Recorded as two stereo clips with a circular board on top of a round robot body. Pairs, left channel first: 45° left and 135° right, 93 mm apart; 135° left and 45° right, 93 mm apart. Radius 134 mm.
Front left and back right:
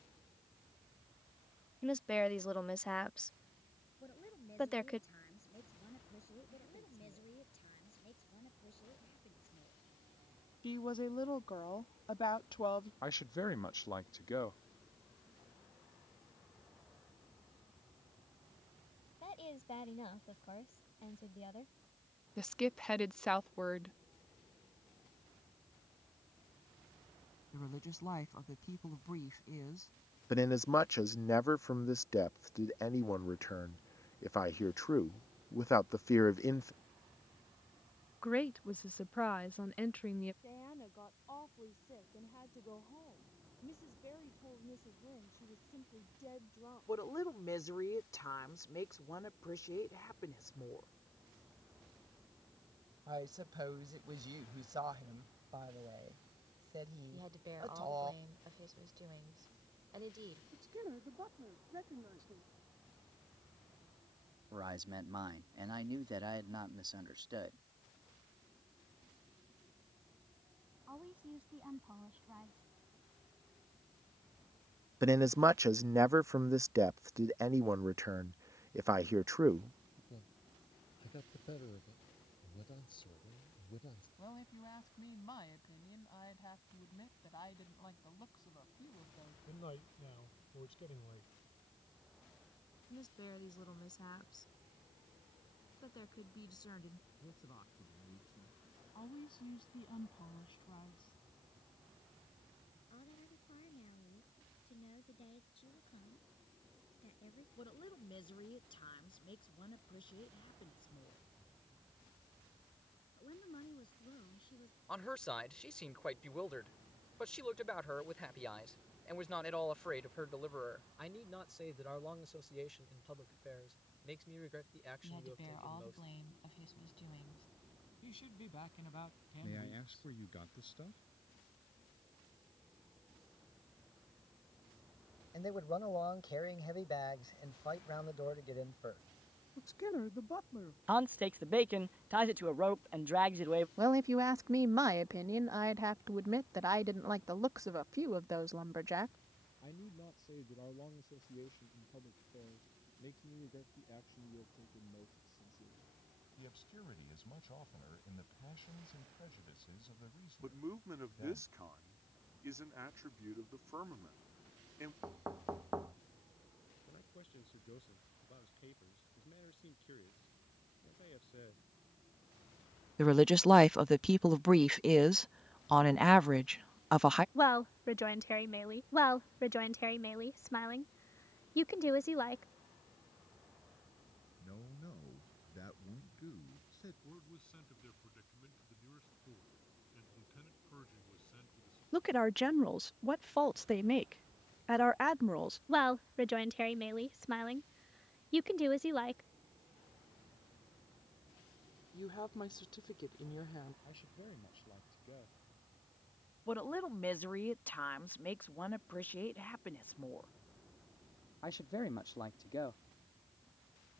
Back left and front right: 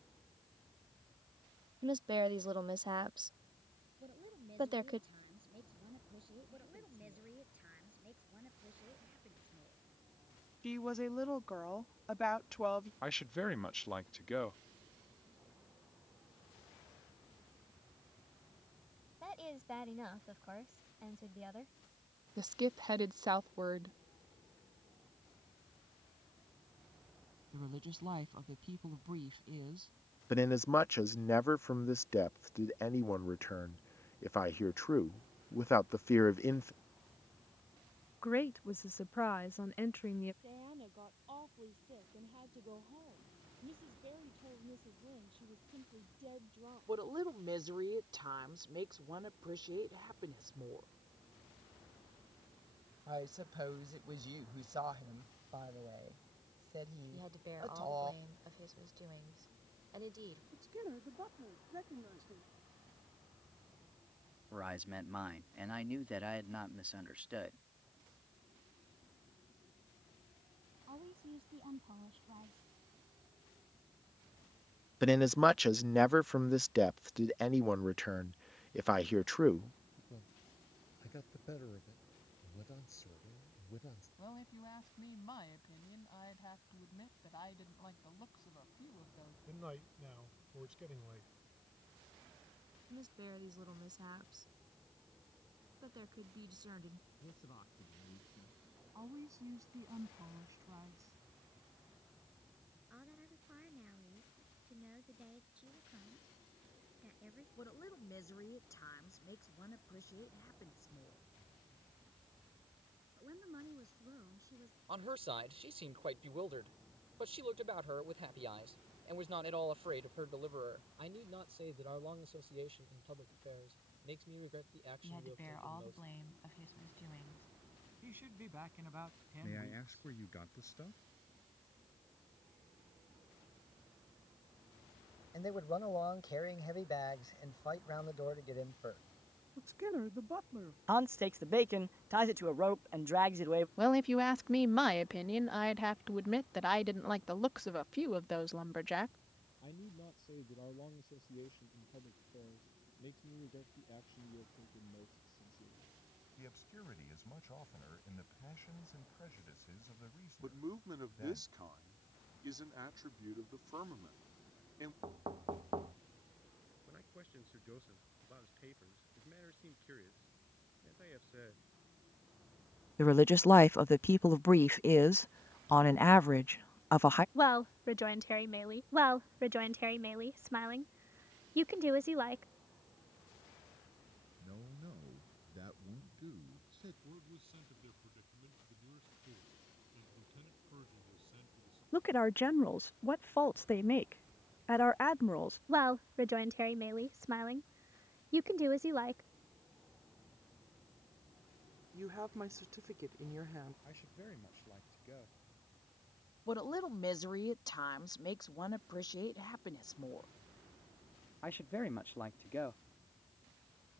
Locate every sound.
1.8 s a woman speaking: 30° right
4.0 s a woman speaking: 15° right
6.5 s a woman speaking: 30° left
10.6 s a woman speaking: 55° left
13.0 s a man speaking: 55° left
19.2 s a woman speaking: 40° left
22.4 s a woman speaking: 35° right
27.5 s a woman speaking: 10° right
30.3 s a man speaking: 85° left
38.2 s a woman speaking: 100° left
40.4 s a woman speaking: 15° right
46.9 s a woman speaking: 10° right
53.1 s a woman speaking: 90° right
57.1 s a woman speaking: 90° right
60.5 s a man speaking: 90° right
64.5 s a man speaking: 115° right
70.9 s a woman speaking: 60° right
75.0 s a man speaking: 130° right
80.1 s a man speaking: 80° left
84.2 s a woman speaking: 90° left
89.5 s a man speaking: 40° left
92.9 s a woman speaking: straight ahead
97.1 s a man speaking: 95° left
99.0 s a woman speaking: 15° left
102.9 s a woman speaking: 35° left
107.6 s a woman speaking: 80° left
113.2 s a woman speaking: 10° left
114.9 s a man speaking: 35° right
121.0 s a man speaking: 50° right
125.0 s a woman speaking: 65° left
128.0 s a man speaking: 25° left
129.4 s a man speaking: 80° left
135.3 s a man speaking: 90° left
139.6 s a man speaking: 5° left
140.9 s a man speaking: 80° right
143.8 s a woman speaking: 130° right
149.6 s a man speaking: 95° left
156.4 s a man speaking: 75° left
160.4 s a man speaking: 80° right
165.0 s knocking: 70° right
166.9 s a man speaking: 30° left
173.0 s a woman speaking: 150° left
177.3 s a woman speaking: 95° left
178.9 s a woman speaking: 5° left
184.4 s a man speaking: 5° right
187.0 s a man speaking: 35° right
191.9 s a woman speaking: 140° left
195.7 s a woman speaking: 50° right
201.9 s a woman speaking: 15° left
203.8 s a man speaking: 75° left
206.5 s a woman speaking: 110° left
211.4 s a man speaking: 75° left